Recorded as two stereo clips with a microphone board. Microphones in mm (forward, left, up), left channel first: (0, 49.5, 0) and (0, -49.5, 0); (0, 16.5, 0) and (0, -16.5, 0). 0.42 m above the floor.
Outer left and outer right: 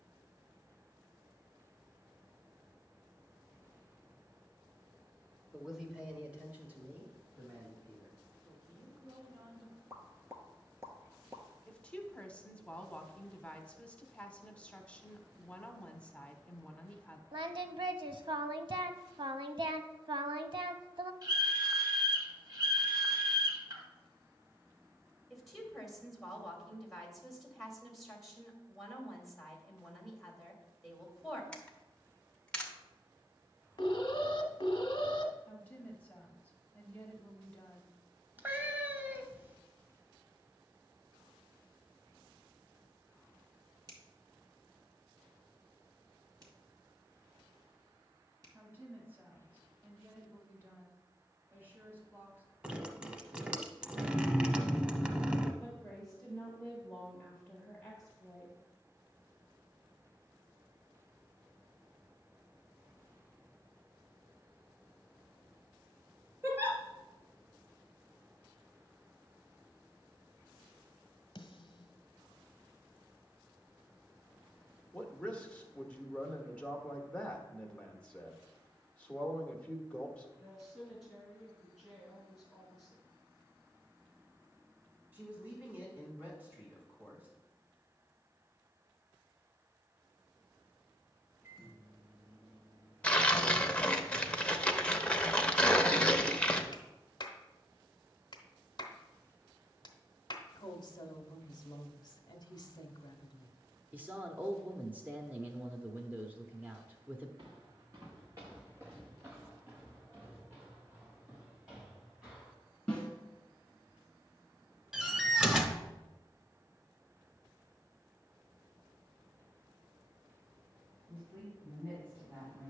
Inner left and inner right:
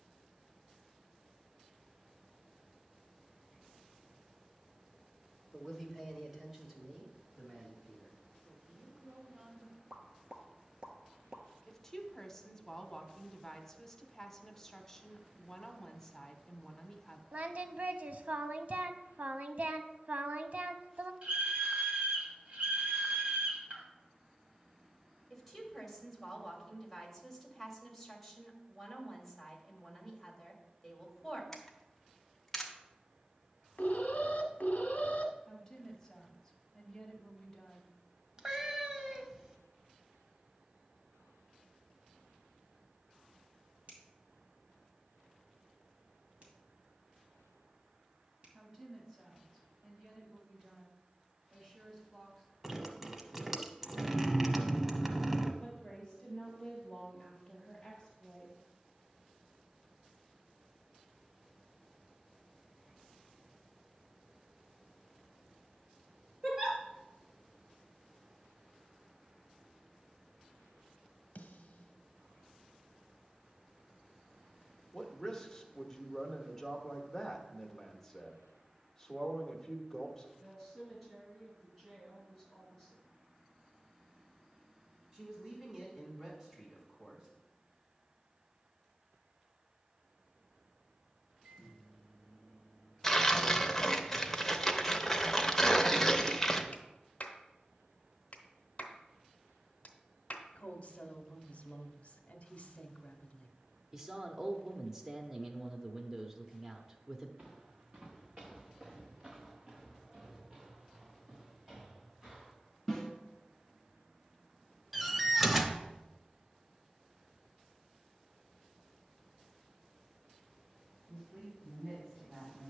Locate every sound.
5.5 s a man speaking: 5° left (ahead or behind), 1.1 m; by 8.2 s 30° right (ahead or behind), 3 m
8.4 s a woman speaking: 50° right (ahead or behind), 2.5 m
9.9 s a pop: 30° right (ahead or behind), 1.2 m
11.7 s a woman speaking: 15° left (ahead or behind), 0.9 m
17.3 s singing: 55° right (ahead or behind), 0.5 m
21.2 s a scream: 45° right (ahead or behind), 2.5 m
25.3 s a woman speaking: centre (ahead or behind), 2 m
31.5 s a camera shutter: 10° left (ahead or behind), 1.1 m
33.8 s an alarm: 60° left (ahead or behind), 1.1 m
35.5 s a woman speaking: 15° left (ahead or behind), 1.8 m
38.4 s a cat meowing: 20° right (ahead or behind), 0.9 m
43.9 s a finger snap: 45° right (ahead or behind), 2 m
48.5 s a woman speaking: 20° right (ahead or behind), 3 m
52.6 s dripping: 15° right (ahead or behind), 0.9 m
55.6 s a woman speaking: 5° left (ahead or behind), 1.6 m
66.4 s a giggle: 20° right (ahead or behind), 2.5 m
71.3 s a snare drum: 70° left (ahead or behind), 1.2 m
74.9 s a man speaking: 10° left (ahead or behind), 1.3 m
80.4 s a woman speaking: 5° right (ahead or behind), 3.5 m
85.1 s a man speaking: 20° right (ahead or behind), 2.5 m
91.4 s a microwave: 15° right (ahead or behind), 4 m
93.0 s tearing paper: 15° left (ahead or behind), 0.7 m
96.7 s a clap: 50° left (ahead or behind), 1.1 m
100.5 s a woman speaking: 50° left (ahead or behind), 1.1 m
103.9 s a man speaking: 20° right (ahead or behind), 0.7 m
107.4 s footsteps: 45° right (ahead or behind), 2.5 m; by 112.5 s 15° right (ahead or behind), 5.5 m
112.9 s a snare drum: 10° left (ahead or behind), 2 m
114.9 s a door slam: 10° right (ahead or behind), 0.9 m
121.1 s a woman speaking: 20° right (ahead or behind), 3.5 m